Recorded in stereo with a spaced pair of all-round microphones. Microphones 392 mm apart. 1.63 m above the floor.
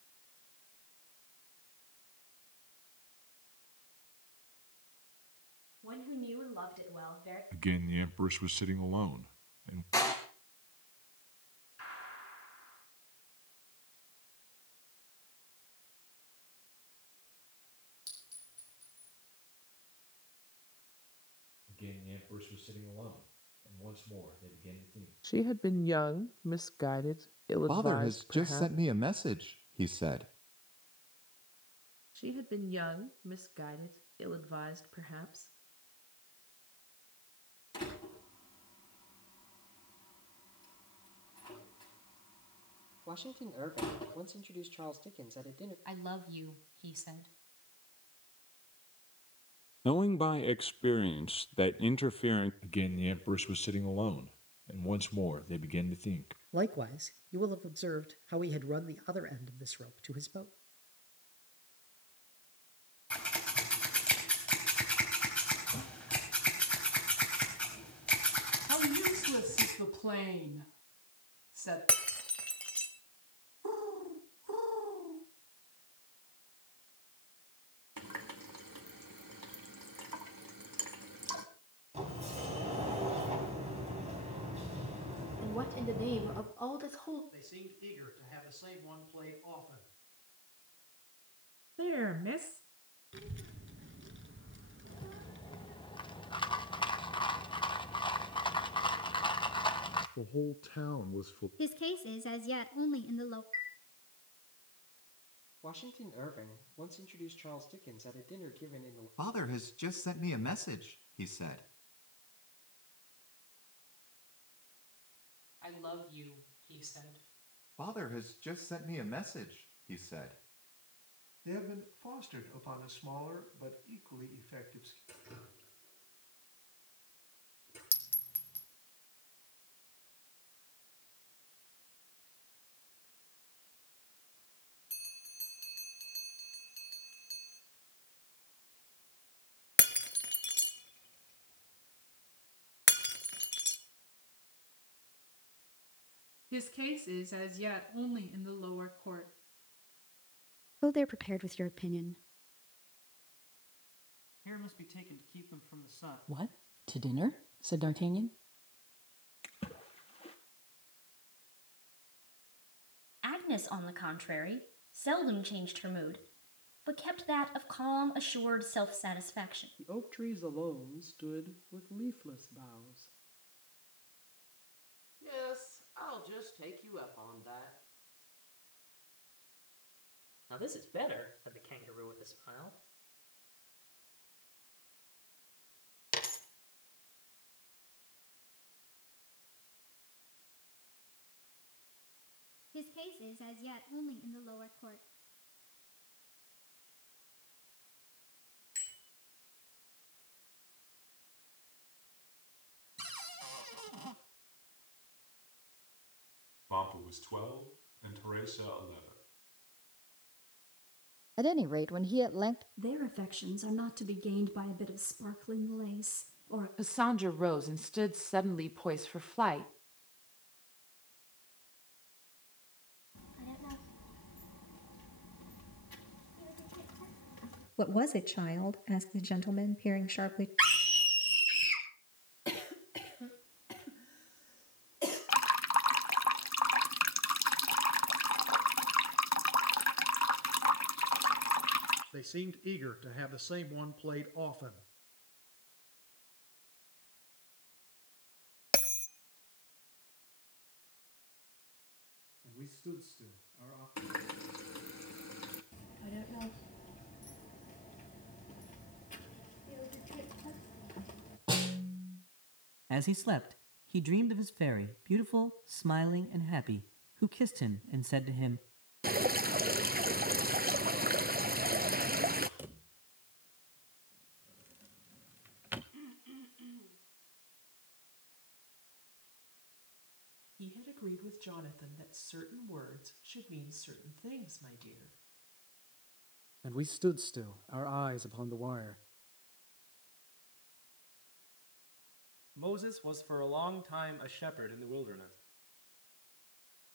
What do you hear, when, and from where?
5.8 s a woman speaking: 55° right (ahead or behind), 6 m; by 7.4 s 65° right (ahead or behind), 5 m
7.5 s a man speaking: 60° right (ahead or behind), 0.6 m
9.9 s a door slam: 10° left (ahead or behind), 4 m
11.8 s a gunshot: 40° left (ahead or behind), 6.5 m
18.1 s a clink: 35° right (ahead or behind), 6 m
21.7 s a man speaking: 15° right (ahead or behind), 6 m
25.2 s a woman speaking: 10° left (ahead or behind), 0.6 m
27.7 s a man speaking: 15° right (ahead or behind), 0.6 m
32.1 s a woman speaking: 35° right (ahead or behind), 1.9 m
37.7 s a door slam: 10° left (ahead or behind), 8 m
43.1 s a man speaking: 15° right (ahead or behind), 2.5 m
45.9 s a woman speaking: 80° right, 1.8 m
49.9 s a man speaking: 15° left (ahead or behind), 0.5 m
52.6 s a man speaking: 15° left (ahead or behind), 1.0 m
56.5 s a man speaking: 30° right (ahead or behind), 1.0 m
63.1 s scissors: 5° left (ahead or behind), 4 m
68.7 s a woman speaking: 85° right, 4.5 m
71.9 s breaking glass: 5° left (ahead or behind), 2 m
73.6 s a bird: 70° right (ahead or behind), 2.5 m
78.0 s a running tap: 55° right (ahead or behind), 2 m
81.9 s a sliding door: 15° right (ahead or behind), 5 m
85.4 s a woman speaking: 5° left (ahead or behind), 5.5 m
87.3 s a man speaking: 65° right (ahead or behind), 6 m
91.8 s a woman speaking: 35° right (ahead or behind), 1.3 m
93.1 s a child speaking: 30° right (ahead or behind), 1.7 m
94.9 s a rattle: 10° left (ahead or behind), 0.9 m
100.2 s a man speaking: 40° left (ahead or behind), 0.6 m
101.6 s a woman speaking: 35° left (ahead or behind), 1.4 m
103.5 s a chime: 45° right (ahead or behind), 4.5 m
105.6 s a man speaking: 15° left (ahead or behind), 3 m
109.2 s a man speaking: 50° left (ahead or behind), 1.6 m
115.6 s a woman speaking: 55° right (ahead or behind), 7.5 m
117.8 s a man speaking: 5° left (ahead or behind), 2.5 m
121.5 s a man speaking: 90° right, 4 m
125.1 s dripping: 5° right (ahead or behind), 9.5 m
127.9 s a clink: 5° left (ahead or behind), 1.1 m
134.9 s a bell: 35° left (ahead or behind), 2 m
139.8 s breaking glass: 25° left (ahead or behind), 0.8 m
146.5 s a woman speaking: 35° right (ahead or behind), 3.5 m
150.8 s a woman speaking: centre (ahead or behind), 0.6 m
154.4 s a man speaking: 60° left (ahead or behind), 2 m
156.3 s a woman speaking: 10° right (ahead or behind), 1.1 m
159.4 s a splash: 15° left (ahead or behind), 1.7 m
163.2 s a woman speaking: 80° right, 2.5 m
169.8 s a woman speaking: 5° right (ahead or behind), 2 m
175.2 s a woman speaking: 50° right (ahead or behind), 5.5 m
180.5 s a man speaking: 55° right (ahead or behind), 4 m
186.1 s a dropped coin: 20° left (ahead or behind), 1.4 m
192.7 s a woman speaking: 35° left (ahead or behind), 1.9 m
198.8 s a bicycle bell: 85° right, 9 m
203.0 s a cupboard door: 60° right (ahead or behind), 1.6 m
206.7 s a man speaking: 65° right (ahead or behind), 6 m
211.4 s a woman speaking: 10° right (ahead or behind), 0.5 m
212.8 s a woman speaking: 35° right (ahead or behind), 3 m
216.8 s a woman speaking: centre (ahead or behind), 1.5 m
223.2 s a child speaking: 65° left (ahead or behind), 1.9 m
227.8 s a woman speaking: 20° left (ahead or behind), 1.4 m
230.6 s a scream: 60° right (ahead or behind), 3 m
232.4 s a cough: 5° left (ahead or behind), 8 m
235.3 s dripping: 45° left (ahead or behind), 0.5 m
242.1 s a man speaking: 35° right (ahead or behind), 1.6 m
248.7 s a bell: 25° left (ahead or behind), 0.6 m
252.4 s a man speaking: 25° right (ahead or behind), 4 m
254.0 s a running tap: 45° left (ahead or behind), 1.5 m
255.7 s a child speaking: 20° left (ahead or behind), 2 m
261.5 s a snare drum: 10° right (ahead or behind), 6.5 m
262.9 s a man speaking: 75° right (ahead or behind), 0.6 m
269.0 s dripping: 25° right (ahead or behind), 0.6 m
272.6 s a drawer: 5° right (ahead or behind), 0.8 m
275.9 s throat clearing: 50° right (ahead or behind), 3.5 m
280.6 s a woman speaking: 80° right, 4 m
286.6 s a man speaking: 10° right (ahead or behind), 0.9 m
292.6 s a man speaking: 75° right (ahead or behind), 2 m